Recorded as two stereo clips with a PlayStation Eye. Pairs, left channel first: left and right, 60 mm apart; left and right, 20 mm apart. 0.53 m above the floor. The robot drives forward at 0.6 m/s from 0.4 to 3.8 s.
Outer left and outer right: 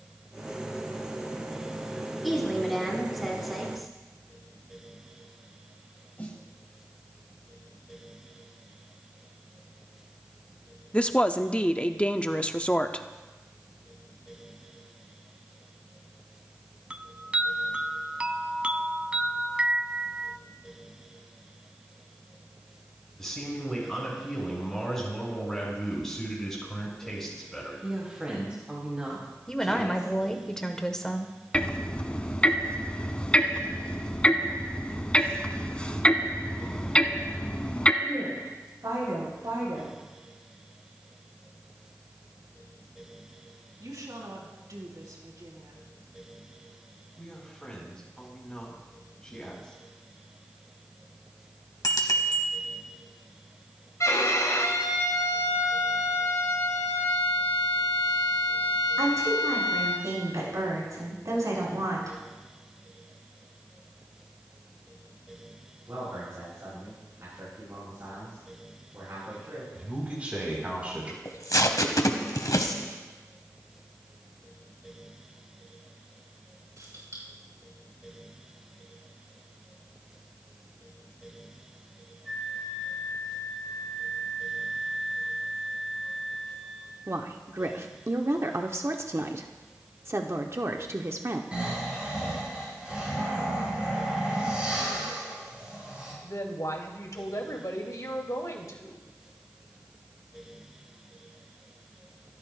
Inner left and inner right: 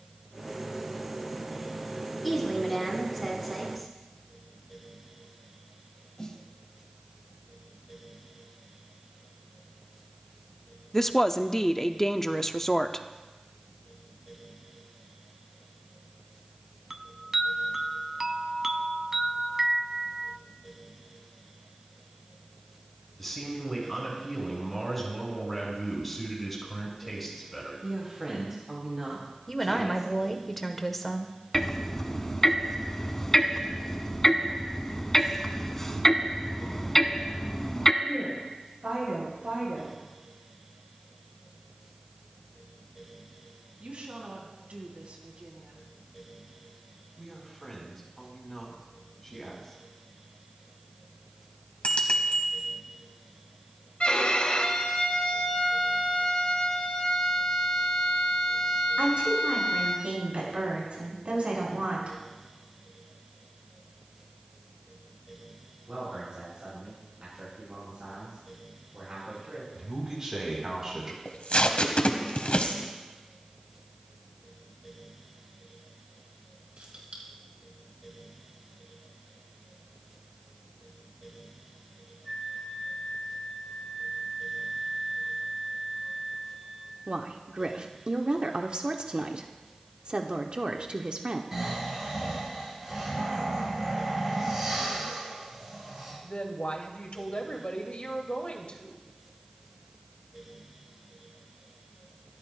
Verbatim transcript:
Easily, madame, said Sikes. This was indeed a dangerous resort. The seemingly unappealing Mars normal ragu suited his current tastes better. We are friends, are we not? You and I, my boy, he turned to his son. Here, Fido, Fido. You shall not do this, Virginia. We are friends, are we not? She asked. I'm too high for anything but birds, and those I don't want. Well, Bird said suddenly, after a few moments' silence, we're halfway through. Who could say how such a... Why, Griff, you're rather out of sorts tonight, said Lord George to his friend. Then why have you told everybody that you're going to?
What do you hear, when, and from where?
2.2 s a woman speaking: centre (ahead or behind), 3.5 m
6.2 s a snare drum: 25° left (ahead or behind), 2 m
10.9 s a woman speaking: 20° left (ahead or behind), 0.6 m
16.9 s a chime: 20° right (ahead or behind), 0.6 m
23.2 s a man speaking: 5° left (ahead or behind), 6.5 m
27.8 s a man speaking: 15° right (ahead or behind), 3 m
29.5 s a woman speaking: 10° left (ahead or behind), 1.4 m
31.5 s ticking: 15° left (ahead or behind), 1.0 m
38.0 s a woman speaking: 70° right (ahead or behind), 7 m
43.8 s a woman speaking: 80° right, 4 m
47.2 s a man speaking: 10° left (ahead or behind), 4.5 m
51.8 s a bicycle bell: 80° left, 2 m
54.0 s a violin: 60° left (ahead or behind), 2 m
59.0 s a woman speaking: 65° right (ahead or behind), 6.5 m
65.9 s a man speaking: 45° right (ahead or behind), 7 m
69.8 s a man speaking: 25° right (ahead or behind), 3.5 m
71.2 s tape being pulled: 65° left (ahead or behind), 1.5 m
76.8 s keys jangling: 65° right (ahead or behind), 4.5 m
82.2 s a flute: 5° right (ahead or behind), 1.9 m
87.1 s a woman speaking: 45° right (ahead or behind), 1.0 m
91.5 s snoring: 20° right (ahead or behind), 8 m
96.2 s a woman speaking: 65° left (ahead or behind), 2.5 m